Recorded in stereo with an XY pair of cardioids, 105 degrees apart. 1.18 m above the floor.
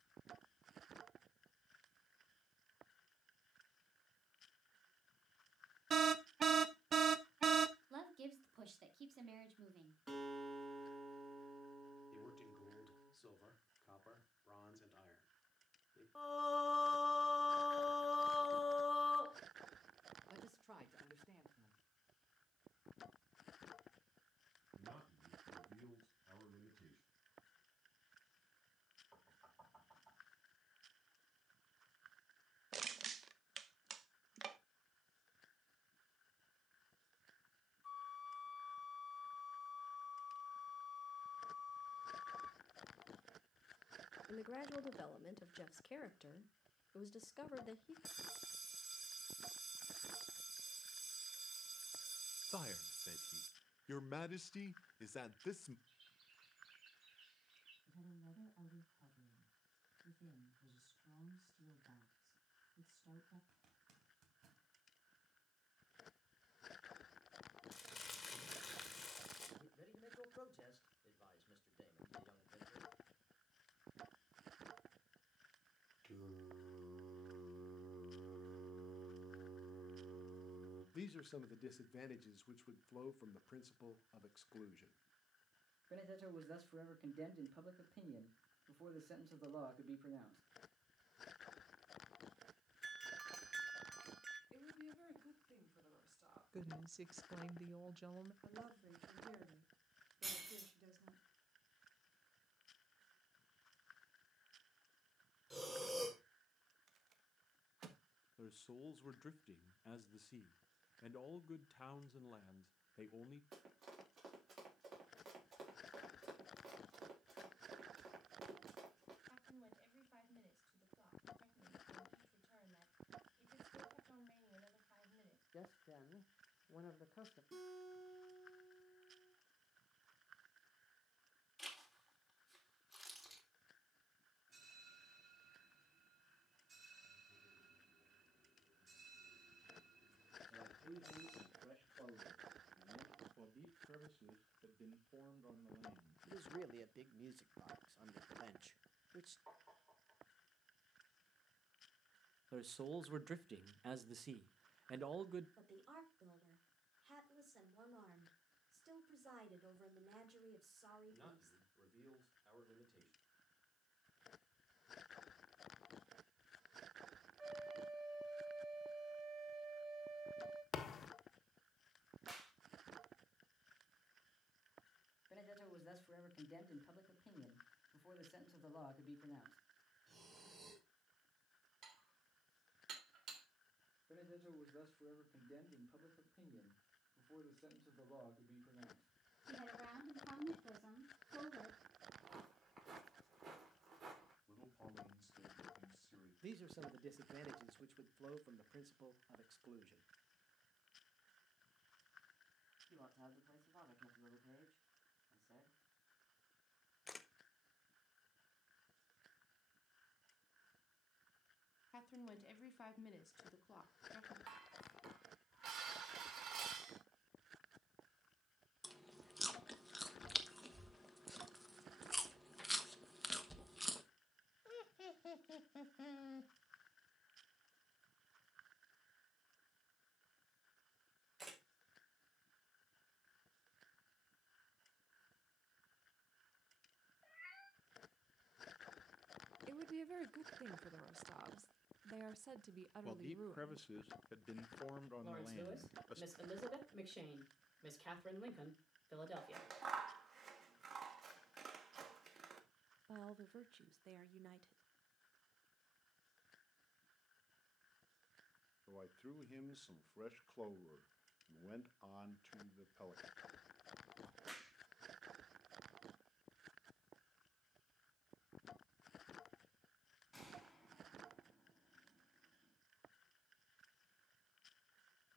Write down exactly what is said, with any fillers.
Love gives the push that keeps a marriage moving. They worked in gold, silver, copper, bronze, and iron. They... Oh! Let us try to understand him. Monotony reveals our limitations. In the gradual development of Jeff's character, it was discovered that he... Sire, said he, your majesty is at this... It had another outer covering. Within was a strong steel box with start-up... Get ready to make your protest, advised Mister Damon, the young adventurer. These are some of the disadvantages which would flow from the principle of exclusion. Benedetto was thus forever condemned in public opinion before the sentence of the law could be pronounced. It would be a very good thing for the Rostov. Goodness, exclaimed the old gentleman. I love Rachel dearly, but I fear she does not. Their souls were drifting as the sea, and all good towns and lands, they only... Captain went every five minutes to the clock, threatening on each return that if it still kept on raining another five minutes... Just then, one of the customers... fresh clothing, used for deep crevices had been formed on the land. It is really a big music box under the bench, which... Their souls were drifting as the sea, and all good... But the Ark Builder, hatless and one-armed, still presided over a menagerie of sorry beasts. Reveals our limitation. Benedetto was thus forever condemned in public opinion before the sentence of the law could be pronounced. Benedetto was thus forever condemned in public opinion before the sentence of the law could be pronounced. He had a round and prominent bosom, full lip. Little Pauline stood looking serious. These are some of the disadvantages which would flow from the principle of exclusion. You ought to have the place of honor, Captain Littlepage, I said. Catherine went every five minutes to the clock. It would be a very good thing for the Rostovs. They are said to be utterly While deep ruined. crevices had been formed on Lawrence the land. Lewis, Miss Elizabeth McShane, Miss Catherine Lincoln, Philadelphia. By all the virtues, they are united. So I threw him some fresh clover and went on to the Pelican.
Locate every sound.
5.9 s an alarm: 45° right, 0.9 m
7.9 s a woman speaking: 55° right, 2 m
10.1 s a guitar: 15° right, 7 m
12.1 s a man speaking: 25° left, 2.5 m
16.1 s singing: 15° left, 1.1 m
20.3 s a man speaking: 30° right, 2 m
24.8 s a man speaking: 60° right, 5 m
29.1 s knocking: 10° right, 7 m
32.7 s crushing: 45° right, 0.7 m
37.8 s a flute: 40° left, 0.5 m
44.3 s a woman speaking: 35° left, 1.2 m
48.0 s a bell: 30° right, 2 m
52.5 s a man speaking: 30° left, 0.6 m
55.9 s a bird: 60° right, 5 m
57.9 s a woman speaking: 50° right, 6.5 m
63.5 s a zipper: 60° right, 3 m
67.7 s crumpling: 35° left, 2.5 m
69.6 s a man speaking: 15° left, 3 m
76.0 s singing: 40° right, 3 m
80.9 s a man speaking: 45° left, 1.1 m
85.9 s a man speaking: 50° right, 2 m
92.8 s a doorbell: 25° right, 1.2 m
94.5 s a woman speaking: 40° right, 7.5 m
96.5 s a woman speaking: 30° right, 0.8 m
98.4 s a woman speaking: 65° right, 2.5 m
100.2 s breaking glass: 20° right, 4.5 m
105.5 s breathing: 10° right, 4 m
106.9 s a rattle: 55° right, 1.5 m
108.4 s a man speaking: 35° left, 0.7 m
113.5 s running footsteps: 45° right, 6 m
119.3 s a woman speaking: 5° right, 6.5 m
125.5 s a man speaking: 45° left, 0.9 m
127.5 s a guitar: 30° right, 6.5 m
131.6 s a zipper: 5° left, 3.5 m
134.5 s a bell: 30° right, 7.5 m
140.5 s a man speaking: 25° right, 6 m
143.4 s a man speaking: 40° right, 1.3 m
146.3 s a man speaking: 45° right, 0.6 m
149.5 s tapping: 20° right, 3 m
152.5 s a man speaking: 45° right, 0.9 m
155.6 s a woman speaking: 45° right, 4.5 m
161.1 s a man speaking: 15° right, 5 m
167.4 s a flute: 25° right, 2 m
170.7 s a thud: 55° left, 1.5 m
172.3 s a clap: 10° right, 4.5 m
175.3 s a man speaking: 25° left, 3 m
180.1 s breathing: 30° right, 7.5 m
181.8 s dishes clattering: 60° right, 3 m
184.1 s a man speaking: straight ahead, 3.5 m
189.4 s a woman speaking: 20° right, 3 m
192.0 s footsteps: 50° right, 5.5 m
194.5 s a man speaking: 10° left, 3 m
196.4 s a man speaking: 50° right, 1.2 m
202.9 s a man speaking: 40° right, 7 m
207.1 s a camera shutter: 25° left, 0.8 m
211.9 s a woman speaking: 40° left, 2.0 m
214.5 s dishes clattering: 70° right, 2 m
218.8 s chewing: 5° left, 1.0 m
224.7 s laughter: 40° left, 1.3 m
231.4 s a camera shutter: 20° right, 5.5 m
237.2 s a cat meowing: 15° left, 2.5 m
239.7 s a woman speaking: 40° right, 0.6 m
243.0 s a man speaking: 20° left, 0.6 m
245.2 s a woman speaking: 15° right, 4.5 m
249.4 s scissors: 40° right, 1.4 m
253.1 s a woman speaking: 65° right, 0.7 m
258.9 s a man speaking: 5° left, 1.1 m
264.2 s a crack: 5° right, 1.8 m
270.3 s a gunshot: 15° left, 4 m